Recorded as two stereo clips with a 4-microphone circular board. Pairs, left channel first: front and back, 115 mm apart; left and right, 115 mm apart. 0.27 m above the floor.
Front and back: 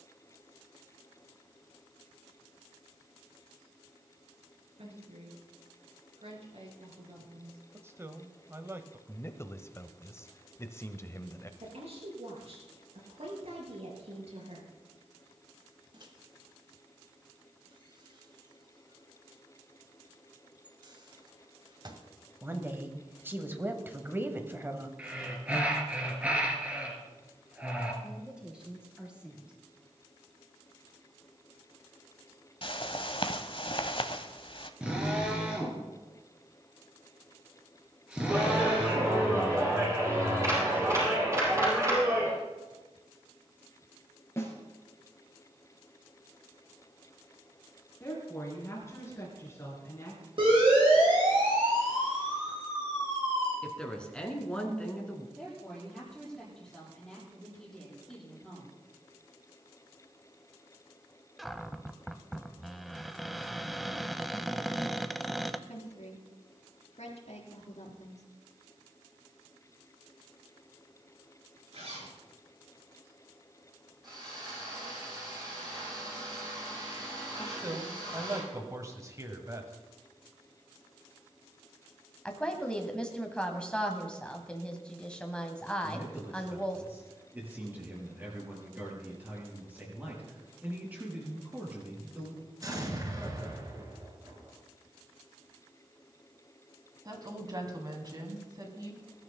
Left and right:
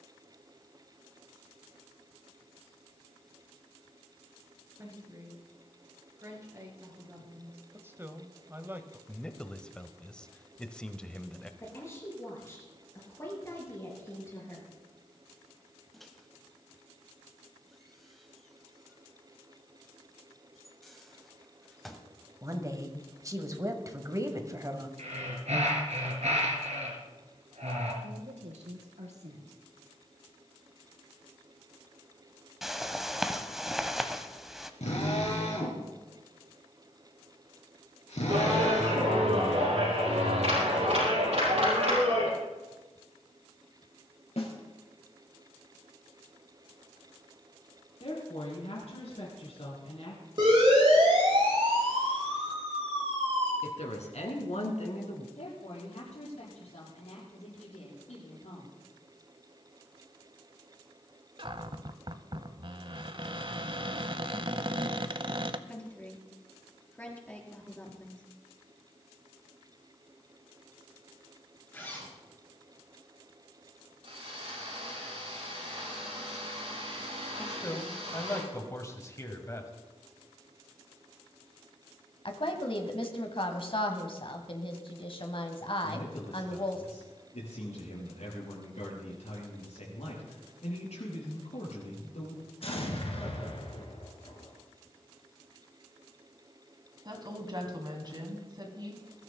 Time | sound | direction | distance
4.8 | a woman speaking | 155° right | 4 m
7.7 | a man speaking | 135° right | 1.0 m
9.1 | a man speaking | 15° left | 0.9 m
11.6 | a woman speaking | 155° left | 5.5 m
15.9 | a microwave | straight behind | 1.5 m
22.4 | a woman speaking | 125° right | 1.4 m
25.0 | breathing | 105° right | 2.5 m
28.0 | a woman speaking | 100° right | 4.5 m
32.6 | a whoosh | 5° right | 0.9 m
34.8 | a drill | 100° left | 4 m
38.3 | a clap | 115° right | 6.5 m
44.4 | a snare drum | 65° left | 4.5 m
48.0 | a woman speaking | 65° left | 4.5 m
50.4 | a siren | 140° right | 9 m
53.6 | a woman speaking | 80° left | 3 m
55.4 | a woman speaking | 90° left | 6.5 m
61.4 | a cupboard door | 90° right | 0.7 m
65.7 | a woman speaking | 15° left | 4.5 m
71.7 | a zipper | 165° left | 5 m
74.0 | sawing | 130° right | 8.5 m
77.4 | a man speaking | 135° left | 1.9 m
82.2 | a woman speaking | 80° left | 1.6 m
85.8 | a man speaking | 105° left | 6.5 m
92.6 | an explosion | 120° left | 2.5 m
97.0 | a woman speaking | 130° right | 2.5 m